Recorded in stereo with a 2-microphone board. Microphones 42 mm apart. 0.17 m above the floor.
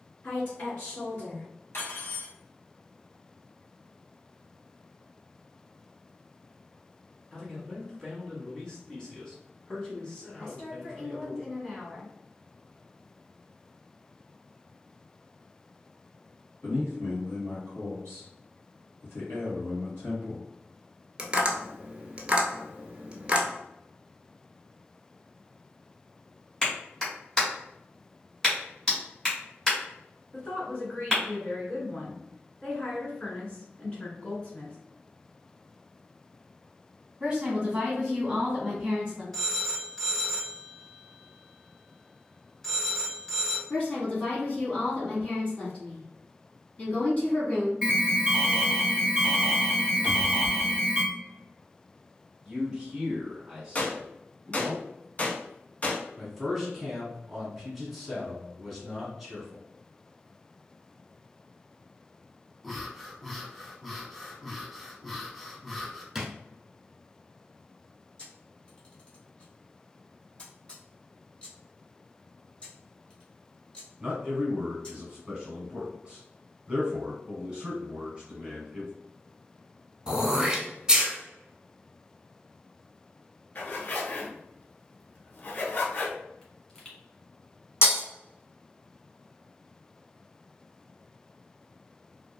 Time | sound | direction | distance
0.2 | a woman speaking | 45° left (ahead or behind) | 1.9 m
1.7 | cutlery clinking | 65° left (ahead or behind) | 1.5 m
7.3 | a man speaking | 20° left (ahead or behind) | 1.0 m
10.4 | a woman speaking | 15° left (ahead or behind) | 1.3 m
16.6 | a man speaking | 60° left (ahead or behind) | 1.9 m
21.2 | tapping | 25° right (ahead or behind) | 0.6 m
26.6 | a clap | 10° left (ahead or behind) | 1.5 m
30.3 | a woman speaking | 30° left (ahead or behind) | 1.7 m
37.2 | a woman speaking | 20° right (ahead or behind) | 1.6 m
39.3 | a phone ringing | 15° left (ahead or behind) | 1.0 m
43.7 | a woman speaking | 35° left (ahead or behind) | 1.7 m
47.8 | an alarm | 15° right (ahead or behind) | 0.7 m
50.0 | a cupboard door | 30° left (ahead or behind) | 0.6 m
52.5 | a man speaking | 10° right (ahead or behind) | 1.7 m
53.8 | a gunshot | 35° left (ahead or behind) | 0.6 m
56.2 | a man speaking | centre (ahead or behind) | 1.3 m
62.6 | breathing | 5° left (ahead or behind) | 0.6 m
66.2 | a drawer | 10° right (ahead or behind) | 0.5 m
68.2 | a camera shutter | 25° left (ahead or behind) | 1.1 m
74.0 | a man speaking | 20° right (ahead or behind) | 1.3 m
80.1 | throat clearing | 15° right (ahead or behind) | 0.6 m
83.5 | a zipper | 45° left (ahead or behind) | 0.8 m
86.4 | a pop | 15° left (ahead or behind) | 1.2 m
87.8 | breaking glass | 70° left (ahead or behind) | 1.8 m